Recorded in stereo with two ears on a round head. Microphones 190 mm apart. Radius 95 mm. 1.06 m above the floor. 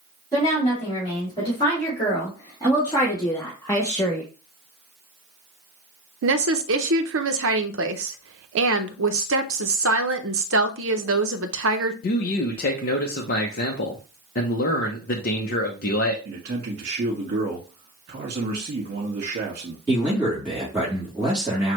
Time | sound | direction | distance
0.3 | a woman speaking | 20° left (ahead or behind) | 2.5 m
6.2 | a woman speaking | 65° right (ahead or behind) | 0.6 m
12.0 | a man speaking | 45° left (ahead or behind) | 0.5 m
16.2 | a man speaking | 40° right (ahead or behind) | 1.4 m
19.9 | a man speaking | 10° right (ahead or behind) | 3 m